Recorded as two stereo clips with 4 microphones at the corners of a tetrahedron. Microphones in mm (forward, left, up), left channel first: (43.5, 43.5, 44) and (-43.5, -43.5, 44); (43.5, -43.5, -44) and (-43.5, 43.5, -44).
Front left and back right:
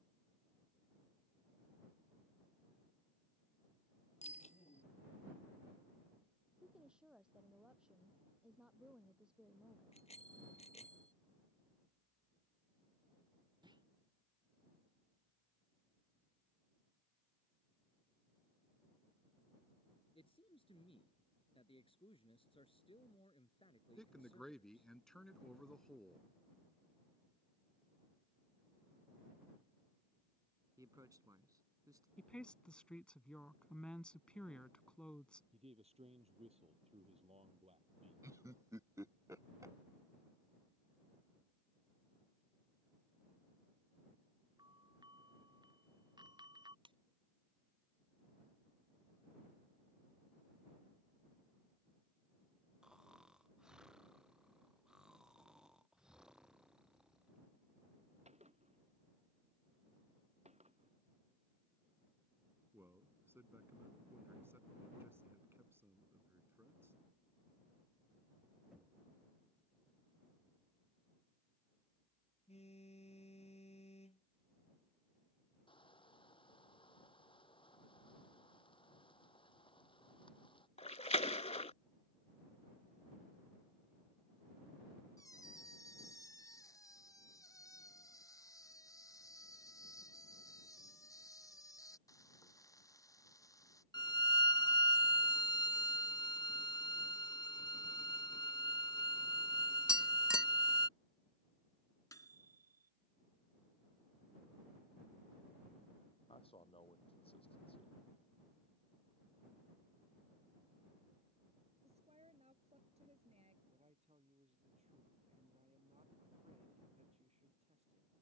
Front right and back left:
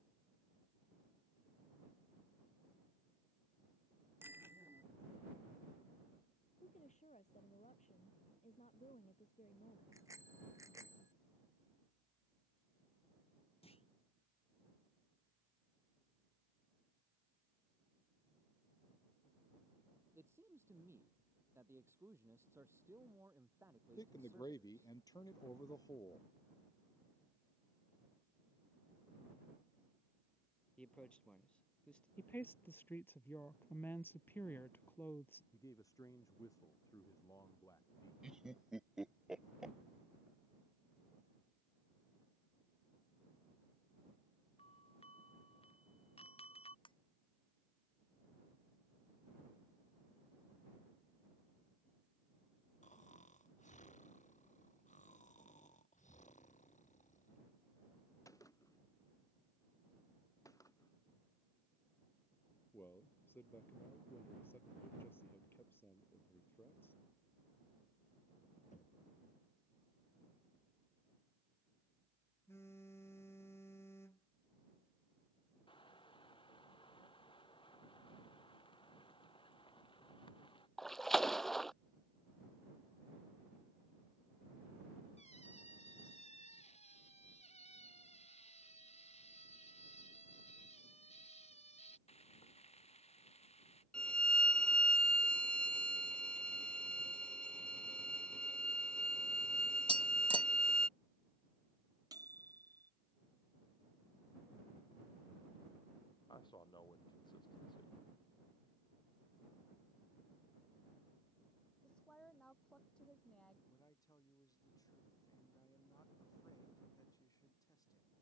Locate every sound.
4.2 s a bicycle bell: 65° left
6.6 s a woman speaking: 50° right
9.9 s a bicycle bell: 70° left
13.6 s a clunk: 80° right
20.1 s a man speaking: 70° left
24.0 s a man speaking: 40° right
30.8 s a man speaking: 115° right
32.2 s a woman speaking: 20° right
35.5 s a man speaking: 105° right
38.2 s laughter: 145° right
44.6 s a doorbell: 80° right
46.9 s a ringtone: 90° right
52.8 s snoring: 50° right
58.2 s a gunshot: 110° right
62.7 s a man speaking: 90° right
68.7 s knocking: 50° right
72.5 s a phone buzzing: 20° left
75.7 s crushing: straight ahead
80.8 s a splash: 40° left
85.2 s a squeak: 20° right
92.1 s frying: 20° right
93.9 s a violin: 30° left
99.9 s tapping: 55° right
102.1 s a microwave: 95° left
106.3 s a man speaking: 5° left
111.8 s a woman speaking: 125° right
113.7 s a man speaking: 105° right